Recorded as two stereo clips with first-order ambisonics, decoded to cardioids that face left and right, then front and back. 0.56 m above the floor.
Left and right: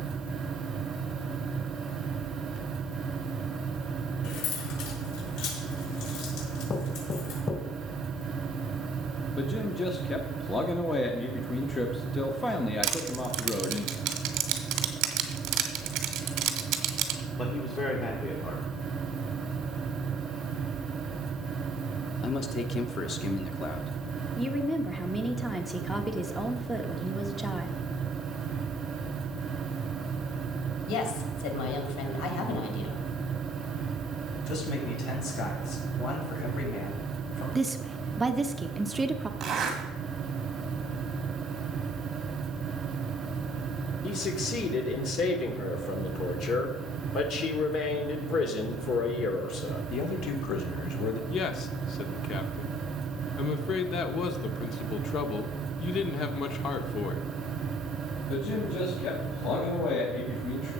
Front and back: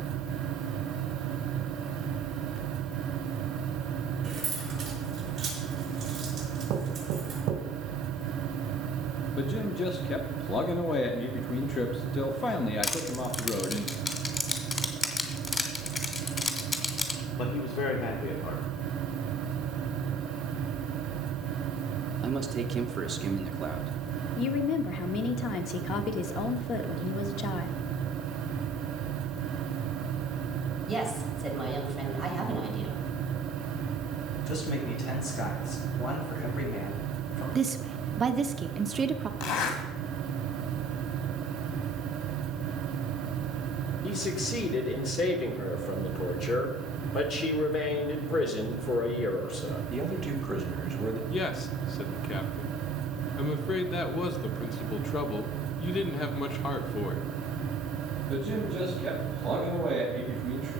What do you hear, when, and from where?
4.2 s keys jangling: 110° left, 6 m
6.7 s knocking: 160° left, 1.5 m
9.4 s a man speaking: 30° left, 0.8 m
12.8 s crushing: 70° right, 1.4 m
17.4 s a man speaking: 25° left, 1.2 m
22.2 s a man speaking: 120° left, 1.1 m
24.4 s a woman speaking: 5° left, 1.0 m
30.9 s a woman speaking: 90° left, 2.5 m
34.5 s a man speaking: 50° left, 4 m
37.5 s a woman speaking: 150° right, 0.7 m
39.4 s a zipper: 25° right, 2 m
44.0 s a man speaking: 55° left, 1.8 m
49.9 s a man speaking: 100° left, 1.4 m
51.3 s a man speaking: 55° left, 0.8 m
58.3 s a man speaking: 100° left, 3.5 m